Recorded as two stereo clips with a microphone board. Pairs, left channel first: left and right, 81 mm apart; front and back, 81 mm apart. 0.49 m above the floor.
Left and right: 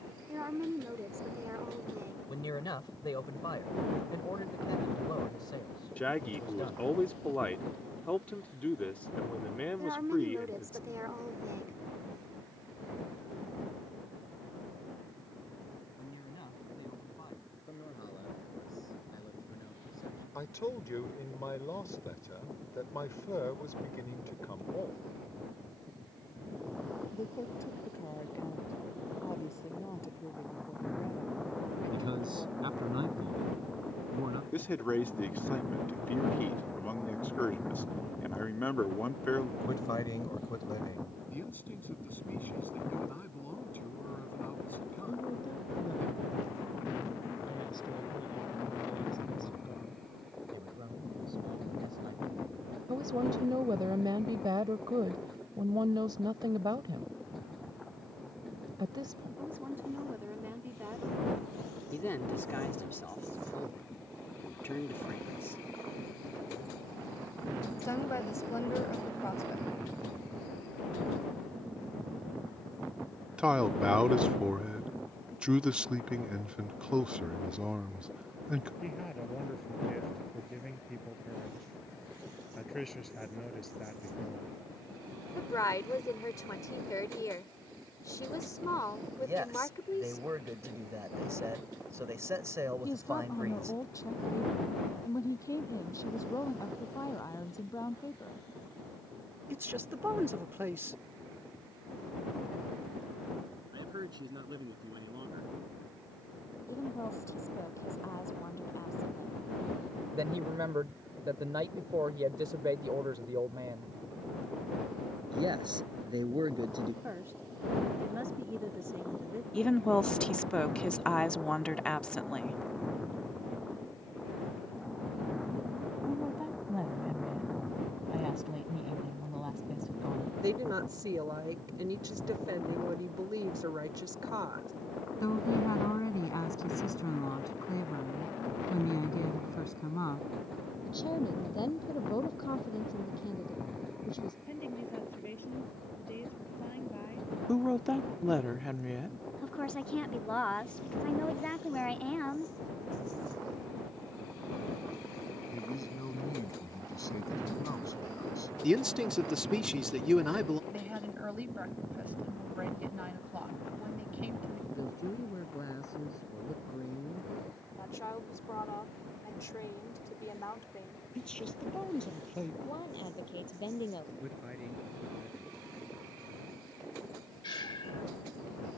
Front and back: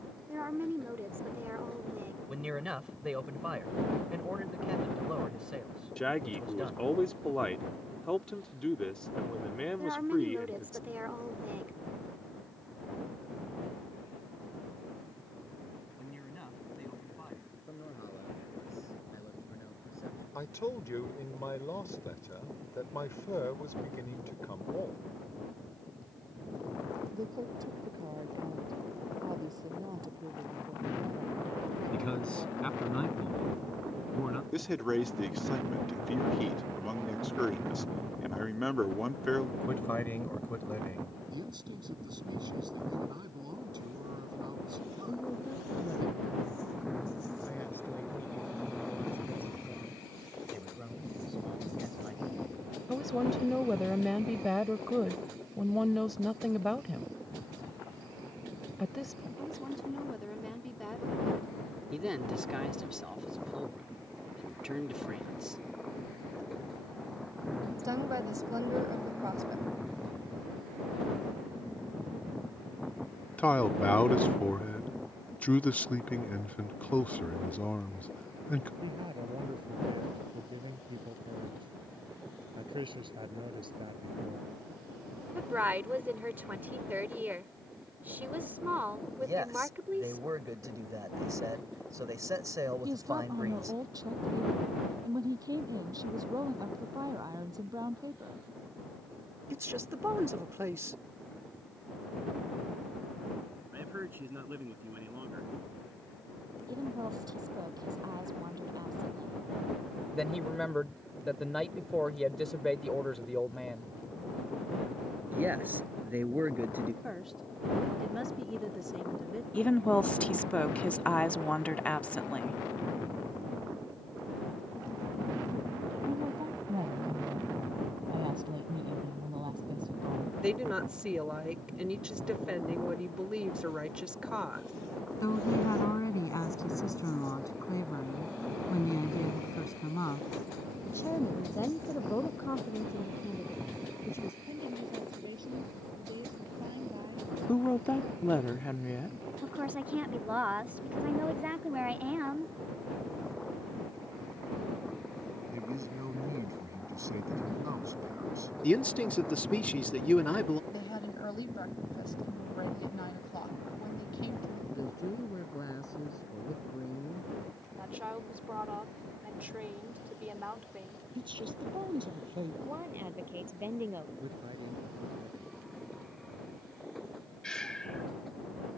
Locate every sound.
0.3 s a woman speaking: 125° right
2.3 s a man speaking: 100° left
6.0 s a man speaking: 60° left
9.8 s a woman speaking: 120° right
16.0 s a man speaking: 75° left
17.7 s a man speaking: 50° left
20.4 s a man speaking: 45° left
27.1 s a woman speaking: 140° left
31.9 s a man speaking: 75° right
34.5 s a man speaking: 85° left
39.6 s a man speaking: 65° left
41.3 s a man speaking: 155° left
45.1 s a woman speaking: 65° left
50.5 s a man speaking: 90° right
52.9 s a woman speaking: 90° right
59.4 s a woman speaking: 80° right
61.9 s a man speaking: 110° left
67.8 s a woman speaking: 140° left
73.4 s a man speaking: 35° right
78.8 s a man speaking: 175° left
85.3 s a woman speaking: 120° left
89.2 s a man speaking: 140° right
92.8 s a woman speaking: 140° left
99.5 s a man speaking: 140° right
103.7 s a man speaking: 115° right
106.7 s a woman speaking: 140° left
110.1 s a man speaking: 85° right
115.3 s a man speaking: 115° right
117.0 s a woman speaking: 100° right
119.5 s a woman speaking: 35° left
126.1 s a woman speaking: 175° right
130.4 s a woman speaking: 105° right
135.2 s a woman speaking: 45° left
140.8 s a woman speaking: 60° left
144.4 s a woman speaking: 155° left
147.5 s a woman speaking: 5° left
149.4 s a woman speaking: 145° left
155.5 s a man speaking: 130° left
158.6 s a man speaking: 30° right
160.7 s a woman speaking: 20° right
164.7 s a woman speaking: 45° left
167.8 s a woman speaking: 120° left
171.2 s a man speaking: 170° left
172.6 s a woman speaking: 120° left
174.2 s a man speaking: 170° right
177.4 s breathing: 80° left